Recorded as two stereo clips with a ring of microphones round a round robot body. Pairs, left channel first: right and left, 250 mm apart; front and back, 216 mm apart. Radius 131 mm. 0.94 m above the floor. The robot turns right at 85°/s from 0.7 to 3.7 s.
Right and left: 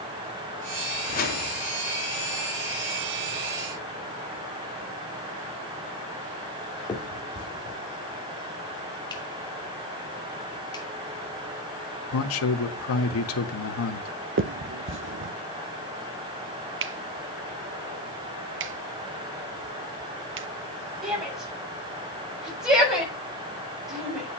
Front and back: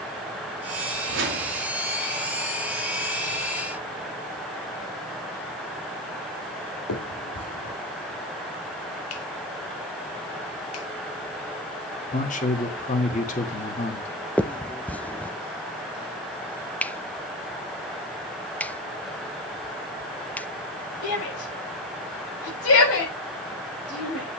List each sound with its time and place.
1.1 s a whoosh: 155° right, 2.5 m; by 1.6 s 115° right, 2.5 m
6.9 s a finger snap: 15° right, 2.5 m
12.1 s a man speaking: 60° right, 2 m
14.4 s a finger snap: 80° left, 0.8 m
21.0 s a shout: 10° left, 6.5 m